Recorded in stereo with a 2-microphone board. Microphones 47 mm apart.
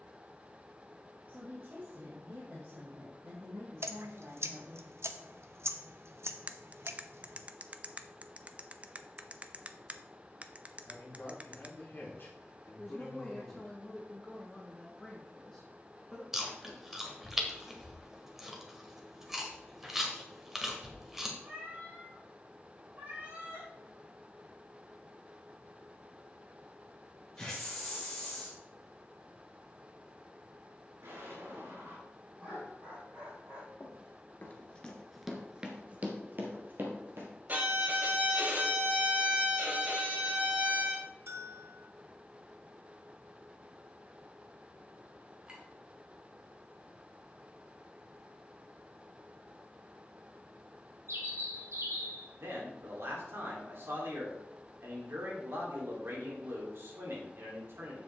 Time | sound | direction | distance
1.3 | a woman speaking | 40° right (ahead or behind) | 1.7 m
3.8 | dripping | 65° right (ahead or behind) | 0.6 m
6.5 | cutlery clinking | 30° right (ahead or behind) | 0.5 m
10.8 | a man speaking | 50° left (ahead or behind) | 3 m
12.8 | a woman speaking | 5° left (ahead or behind) | 1.2 m
16.3 | chewing | 5° right (ahead or behind) | 1.4 m
21.4 | a cat meowing | 40° right (ahead or behind) | 4 m
27.4 | a hiss | 10° left (ahead or behind) | 3 m
31.0 | an explosion | 75° right (ahead or behind) | 3 m
32.4 | laughter | 20° right (ahead or behind) | 5 m
33.8 | running footsteps | 50° left (ahead or behind) | 1.9 m
37.5 | a violin | 40° right (ahead or behind) | 1.4 m
41.3 | a bell | 65° right (ahead or behind) | 0.8 m
45.5 | a clink | 25° right (ahead or behind) | 2.0 m
51.1 | a bird | 85° right | 2.0 m
52.4 | a man speaking | 60° right (ahead or behind) | 3 m